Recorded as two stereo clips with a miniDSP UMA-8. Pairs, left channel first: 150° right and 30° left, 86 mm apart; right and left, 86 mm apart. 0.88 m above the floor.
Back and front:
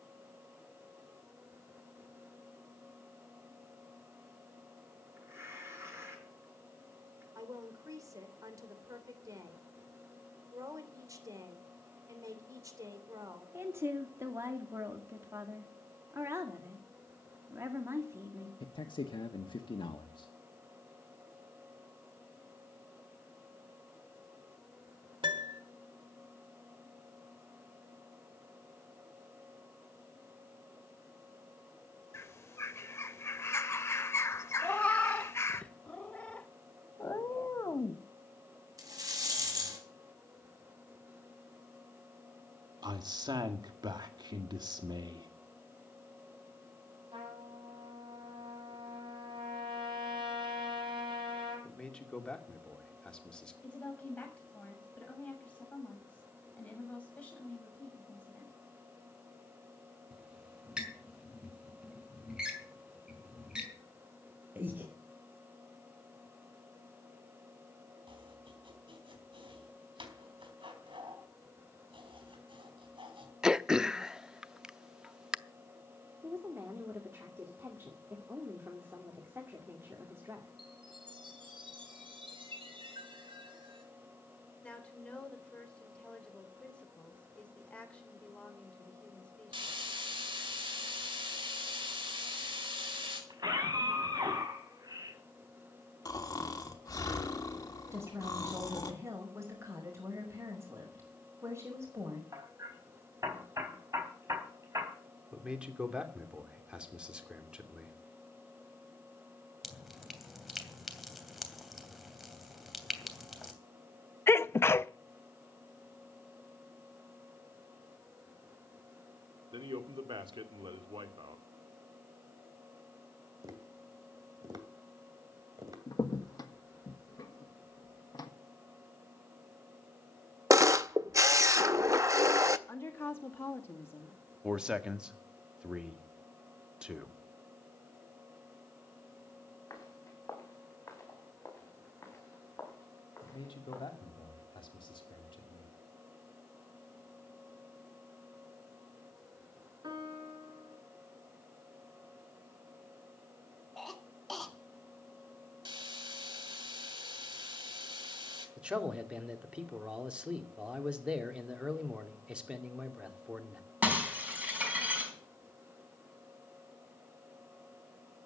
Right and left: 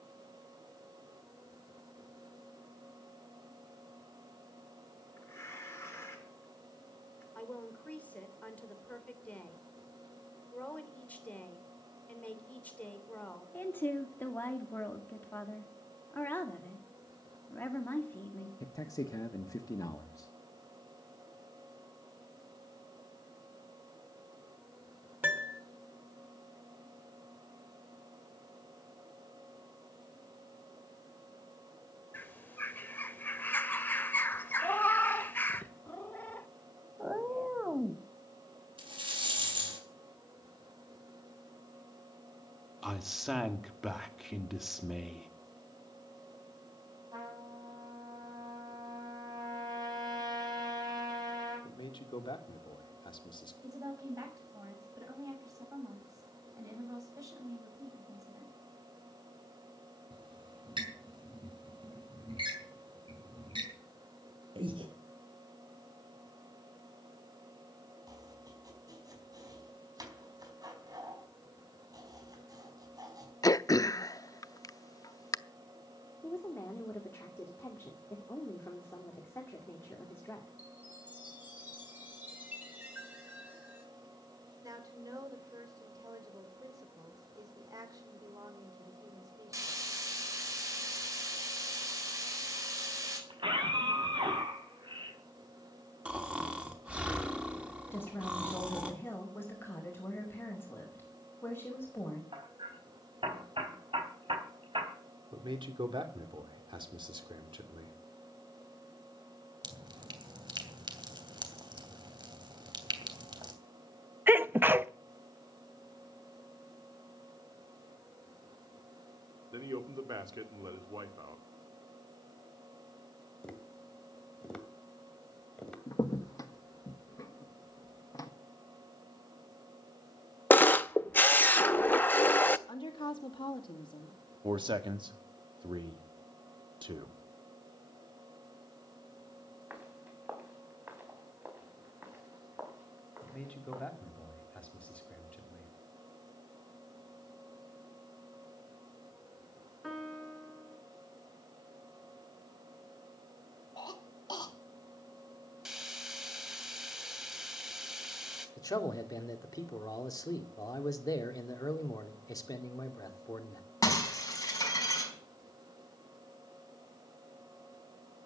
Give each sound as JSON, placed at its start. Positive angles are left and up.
{"t": 5.2, "sound": "tearing paper", "azimuth_deg": -30, "distance_m": 5.0}
{"t": 7.3, "sound": "a woman speaking", "azimuth_deg": -20, "distance_m": 3.0}
{"t": 13.5, "sound": "a woman speaking", "azimuth_deg": -25, "distance_m": 2.5}
{"t": 18.6, "sound": "a man speaking", "azimuth_deg": -135, "distance_m": 1.3}
{"t": 25.2, "sound": "a piano", "azimuth_deg": 25, "distance_m": 1.4}
{"t": 32.1, "sound": "a bird", "azimuth_deg": -135, "distance_m": 0.7}
{"t": 34.6, "sound": "a cat meowing", "azimuth_deg": -105, "distance_m": 0.6}
{"t": 37.0, "sound": "a cat meowing", "azimuth_deg": 165, "distance_m": 1.0}
{"t": 38.8, "sound": "a rattle", "azimuth_deg": 75, "distance_m": 7.0}
{"t": 42.8, "sound": "a man speaking", "azimuth_deg": 5, "distance_m": 2.0}
{"t": 47.1, "sound": "a trumpet", "azimuth_deg": 50, "distance_m": 6.0}
{"t": 51.6, "sound": "a man speaking", "azimuth_deg": -70, "distance_m": 2.0}
{"t": 53.6, "sound": "a woman speaking", "azimuth_deg": 140, "distance_m": 6.5}
{"t": 60.1, "sound": "a squeak", "azimuth_deg": 110, "distance_m": 4.5}
{"t": 64.5, "sound": "breathing", "azimuth_deg": 100, "distance_m": 4.5}
{"t": 68.1, "sound": "chopping", "azimuth_deg": 45, "distance_m": 4.0}
{"t": 73.4, "sound": "throat clearing", "azimuth_deg": -50, "distance_m": 0.5}
{"t": 76.2, "sound": "a woman speaking", "azimuth_deg": -30, "distance_m": 2.0}
{"t": 80.6, "sound": "a chime", "azimuth_deg": 20, "distance_m": 7.5}
{"t": 84.6, "sound": "a woman speaking", "azimuth_deg": 135, "distance_m": 3.5}
{"t": 89.5, "sound": "frying", "azimuth_deg": 40, "distance_m": 5.0}
{"t": 93.3, "sound": "a scream", "azimuth_deg": 70, "distance_m": 5.5}
{"t": 96.0, "sound": "snoring", "azimuth_deg": 165, "distance_m": 2.5}
{"t": 97.9, "sound": "a woman speaking", "azimuth_deg": -25, "distance_m": 5.0}
{"t": 102.3, "sound": "hammering", "azimuth_deg": 80, "distance_m": 5.0}
{"t": 105.3, "sound": "a man speaking", "azimuth_deg": 110, "distance_m": 2.5}
{"t": 109.6, "sound": "dripping", "azimuth_deg": 120, "distance_m": 2.5}
{"t": 114.3, "sound": "a sneeze", "azimuth_deg": 155, "distance_m": 0.6}
{"t": 119.5, "sound": "a man speaking", "azimuth_deg": 50, "distance_m": 1.8}
{"t": 123.4, "sound": "tapping", "azimuth_deg": -10, "distance_m": 2.0}
{"t": 125.9, "sound": "a crack", "azimuth_deg": -125, "distance_m": 1.5}
{"t": 130.5, "sound": "a camera shutter", "azimuth_deg": -20, "distance_m": 0.6}
{"t": 132.7, "sound": "a woman speaking", "azimuth_deg": -85, "distance_m": 2.0}
{"t": 134.4, "sound": "a man speaking", "azimuth_deg": 110, "distance_m": 1.5}
{"t": 139.7, "sound": "footsteps", "azimuth_deg": 160, "distance_m": 4.5}
{"t": 143.2, "sound": "a man speaking", "azimuth_deg": -165, "distance_m": 2.0}
{"t": 149.8, "sound": "a piano", "azimuth_deg": 0, "distance_m": 3.0}
{"t": 153.8, "sound": "a cough", "azimuth_deg": -60, "distance_m": 2.0}
{"t": 155.7, "sound": "frying", "azimuth_deg": 5, "distance_m": 2.0}
{"t": 158.6, "sound": "a man speaking", "azimuth_deg": -45, "distance_m": 2.0}
{"t": 163.8, "sound": "breaking glass", "azimuth_deg": -40, "distance_m": 4.5}